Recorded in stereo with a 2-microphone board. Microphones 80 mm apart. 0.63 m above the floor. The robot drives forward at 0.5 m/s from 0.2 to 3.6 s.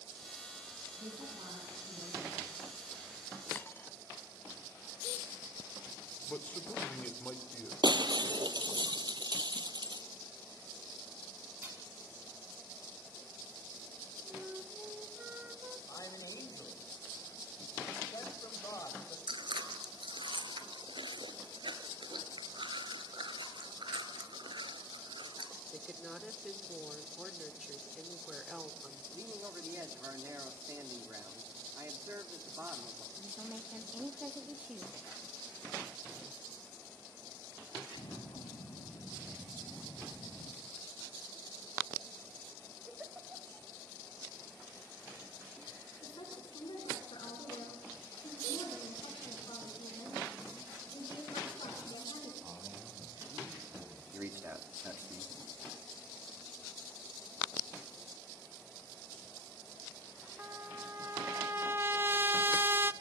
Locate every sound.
1.0 s a woman speaking: 65° right (ahead or behind), 7 m; by 2.5 s 60° right (ahead or behind), 7 m
3.5 s a dropped coin: 25° left (ahead or behind), 1.1 m
6.2 s a man speaking: 20° left (ahead or behind), 1.9 m
7.8 s breaking glass: 65° right (ahead or behind), 1.3 m
11.6 s hammering: 25° right (ahead or behind), 4.5 m
14.3 s a flute: 25° right (ahead or behind), 1.6 m
15.9 s a man speaking: 45° left (ahead or behind), 3.5 m
19.3 s chewing: 75° right (ahead or behind), 1.6 m
25.7 s a woman speaking: 5° right (ahead or behind), 1.7 m
29.1 s a man speaking: 35° right (ahead or behind), 1.8 m
33.2 s a woman speaking: 20° right (ahead or behind), 1.0 m
37.9 s an explosion: 80° left, 2 m
42.9 s a giggle: 25° right (ahead or behind), 3 m
46.0 s a woman speaking: 80° left, 8.5 m
52.4 s a man speaking: 35° right (ahead or behind), 4.5 m
54.1 s a man speaking: 30° right (ahead or behind), 1.3 m
60.4 s a trumpet: 25° right (ahead or behind), 0.6 m